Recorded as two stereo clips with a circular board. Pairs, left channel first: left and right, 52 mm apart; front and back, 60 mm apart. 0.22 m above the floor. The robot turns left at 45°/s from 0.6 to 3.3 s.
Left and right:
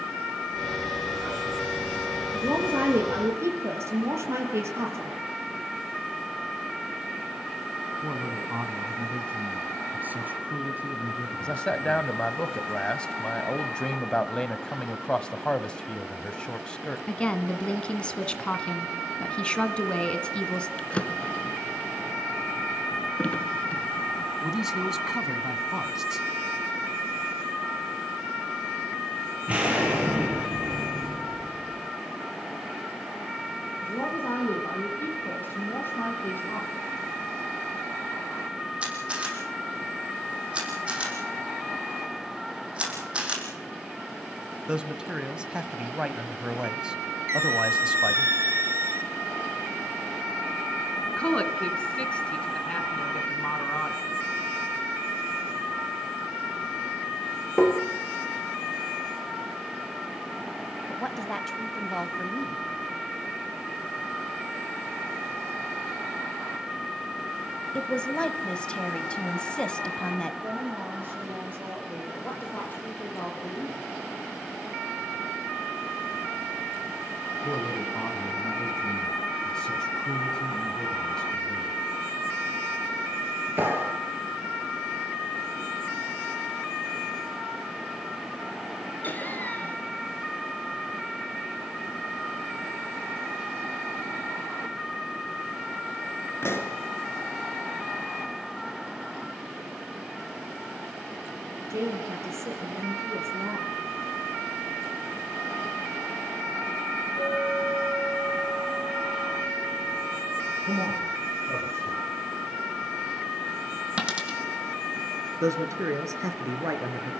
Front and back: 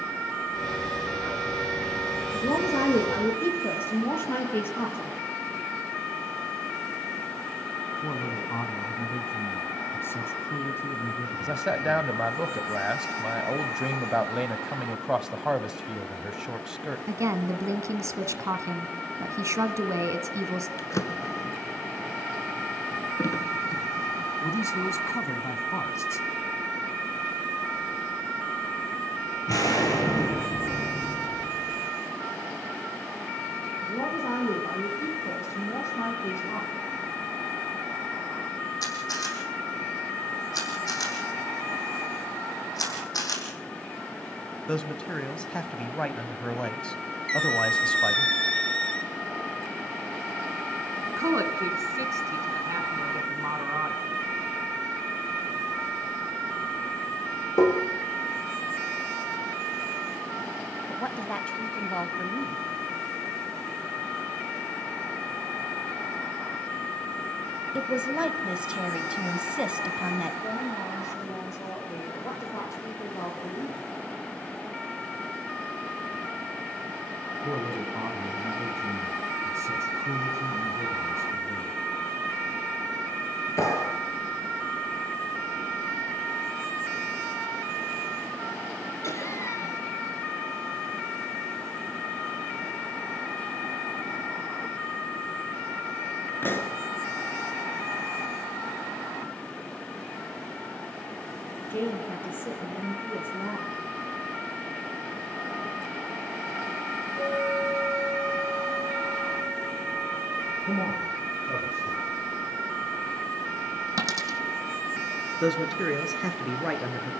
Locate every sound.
2.3 s a woman speaking: 10° right, 4.5 m; by 5.2 s 50° right, 4.5 m
8.0 s a man speaking: 40° right, 1.8 m
11.4 s a man speaking: 120° left, 1.0 m
17.1 s a woman speaking: 160° left, 1.8 m
20.8 s a drawer: 25° left, 1.6 m
24.4 s a man speaking: 10° right, 1.5 m
29.5 s an explosion: 20° right, 6 m
33.8 s a woman speaking: 40° left, 6.5 m
38.8 s a camera shutter: 20° right, 6 m
44.7 s a man speaking: 45° right, 1.2 m
47.3 s a squeak: 70° right, 1.3 m
51.2 s a woman speaking: 160° left, 2 m
57.6 s tapping: 20° left, 5.5 m
60.9 s a woman speaking: 20° left, 1.0 m
67.8 s a woman speaking: 130° left, 1.4 m
70.4 s a woman speaking: 35° right, 9.5 m
72.1 s a woman speaking: 35° left, 7 m
77.4 s a man speaking: 165° left, 2.5 m
83.6 s a clap: 35° right, 3.5 m
89.0 s laughter: 35° left, 3.5 m
96.4 s a pop: 55° left, 2.5 m
101.7 s a woman speaking: 55° right, 5 m
107.2 s a clink: 20° right, 9 m
110.6 s a man speaking: 45° right, 6.5 m
114.0 s a dropped coin: 160° right, 1.9 m
115.4 s a man speaking: 95° right, 2.5 m